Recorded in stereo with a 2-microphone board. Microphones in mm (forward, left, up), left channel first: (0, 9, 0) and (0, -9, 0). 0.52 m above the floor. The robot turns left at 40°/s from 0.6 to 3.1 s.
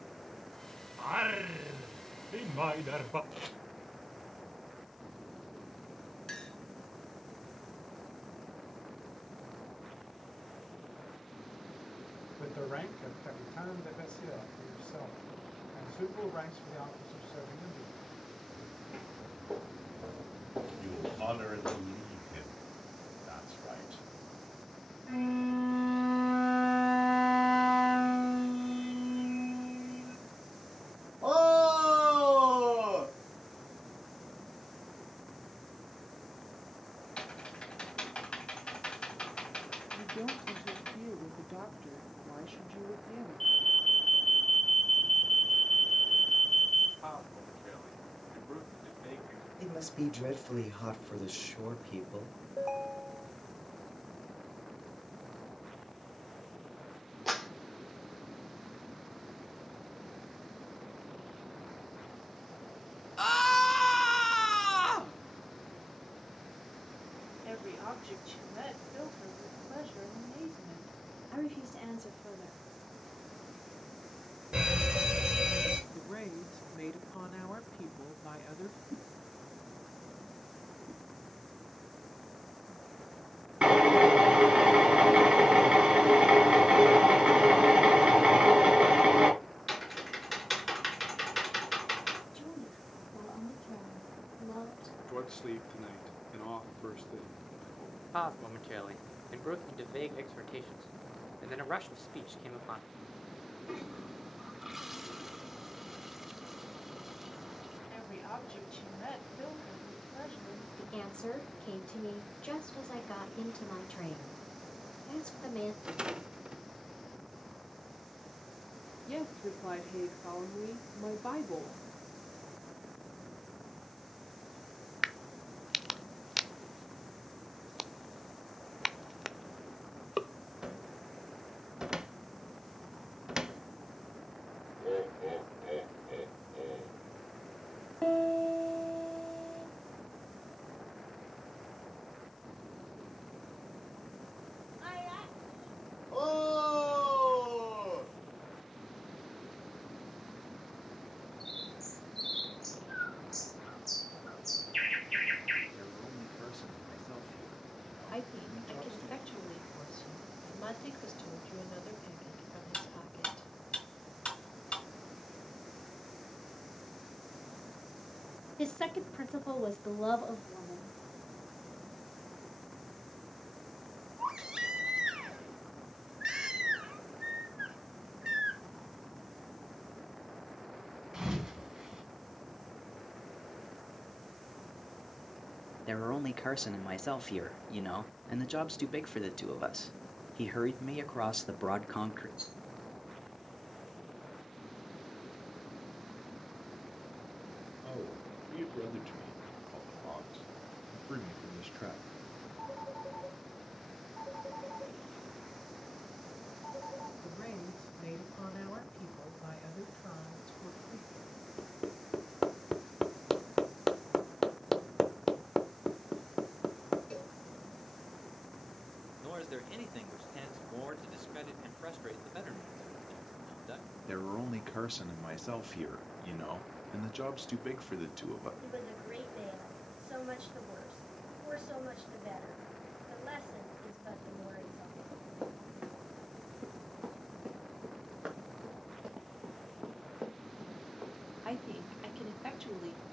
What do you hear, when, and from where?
1.0 s singing: 70° right, 0.6 m; by 3.2 s 155° right, 0.6 m
3.3 s tape being pulled: 10° right (ahead or behind), 2 m
6.3 s a clink: 35° left (ahead or behind), 1.7 m
12.4 s a man speaking: 70° left (ahead or behind), 3 m
18.5 s footsteps: 80° right, 4 m; by 21.8 s 55° left (ahead or behind), 1.4 m
20.8 s a man speaking: 60° right (ahead or behind), 3.5 m
25.1 s a flute: centre (ahead or behind), 1.6 m
31.2 s a shout: 70° right (ahead or behind), 4 m
37.2 s typing on a keyboard: 65° left (ahead or behind), 2.5 m
40.0 s a woman speaking: 25° right (ahead or behind), 0.9 m
43.4 s an alarm: 10° left (ahead or behind), 3.5 m
47.0 s a man speaking: 20° right (ahead or behind), 4.5 m
49.6 s a man speaking: 10° right (ahead or behind), 1.9 m
52.6 s a ringtone: 40° right (ahead or behind), 0.9 m
57.3 s a clap: centre (ahead or behind), 1.4 m
63.2 s a scream: 15° left (ahead or behind), 1.0 m
67.5 s a woman speaking: 35° right (ahead or behind), 3.5 m
71.3 s a woman speaking: 10° right (ahead or behind), 1.4 m
74.5 s a fire alarm: 55° right (ahead or behind), 3 m
75.9 s a woman speaking: 30° left (ahead or behind), 0.7 m
78.9 s a whoosh: 5° right (ahead or behind), 3 m
83.6 s a drill: 80° right, 3.5 m
89.7 s typing on a keyboard: centre (ahead or behind), 3.5 m
92.3 s a woman speaking: 25° left (ahead or behind), 3 m
95.1 s a man speaking: 35° left (ahead or behind), 0.9 m
98.1 s a man speaking: 5° left (ahead or behind), 0.9 m
103.7 s a toilet flushing: 20° right (ahead or behind), 0.9 m
107.9 s a woman speaking: 50° left (ahead or behind), 2.5 m
110.8 s a woman speaking: 65° left (ahead or behind), 2.5 m
115.8 s a rattle: 60° right (ahead or behind), 0.7 m
119.1 s a woman speaking: 20° left (ahead or behind), 0.8 m
125.0 s a crack: 10° right (ahead or behind), 0.5 m
130.6 s a cupboard door: 40° right (ahead or behind), 0.6 m
134.8 s laughter: 30° right (ahead or behind), 1.5 m
138.0 s a piano: 45° left (ahead or behind), 1.4 m
144.8 s a child speaking: 45° right (ahead or behind), 0.8 m
146.1 s a shout: 25° left (ahead or behind), 2.5 m
151.4 s a bird: 10° left (ahead or behind), 2.5 m
155.8 s a man speaking: 10° left (ahead or behind), 1.2 m
158.1 s a woman speaking: 50° left (ahead or behind), 1.9 m
162.7 s cutlery clinking: 80° left, 3.5 m
168.6 s a woman speaking: 35° left (ahead or behind), 1.2 m
174.2 s a baby crying: 50° right (ahead or behind), 1.1 m
181.1 s a thud: 35° right (ahead or behind), 2.5 m
185.9 s a man speaking: 20° left (ahead or behind), 0.8 m
192.4 s a rattle: 75° right (ahead or behind), 4.5 m
197.8 s a man speaking: 25° right (ahead or behind), 0.8 m
202.6 s a phone ringing: 5° right (ahead or behind), 4 m
207.2 s a woman speaking: 45° left (ahead or behind), 2.5 m
211.6 s hammering: 10° left (ahead or behind), 0.8 m
217.1 s a cowbell: 65° left (ahead or behind), 2.5 m
219.2 s a man speaking: 30° right (ahead or behind), 0.9 m
224.1 s a man speaking: 15° right (ahead or behind), 0.9 m
228.6 s a woman speaking: 75° right (ahead or behind), 3 m
235.0 s running footsteps: 75° right (ahead or behind), 4.5 m; by 241.1 s 50° right (ahead or behind), 2.5 m
241.4 s a woman speaking: 40° right (ahead or behind), 1.4 m